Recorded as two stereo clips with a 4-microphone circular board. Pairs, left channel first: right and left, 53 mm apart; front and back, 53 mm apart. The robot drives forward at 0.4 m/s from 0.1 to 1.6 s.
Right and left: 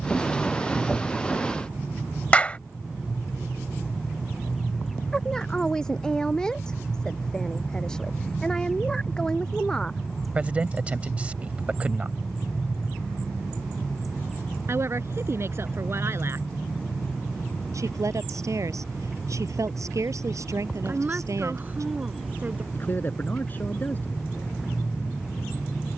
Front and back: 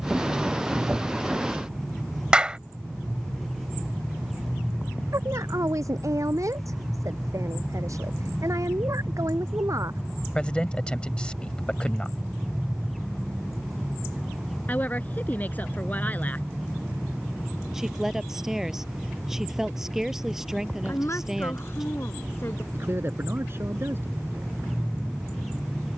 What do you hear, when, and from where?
2.3 s a clap: 125° right
5.1 s a woman speaking: 170° right
10.3 s a man speaking: 50° left
14.7 s a woman speaking: 55° left
17.7 s a woman speaking: 100° left
20.9 s a woman speaking: 35° left
22.7 s a man speaking: 140° right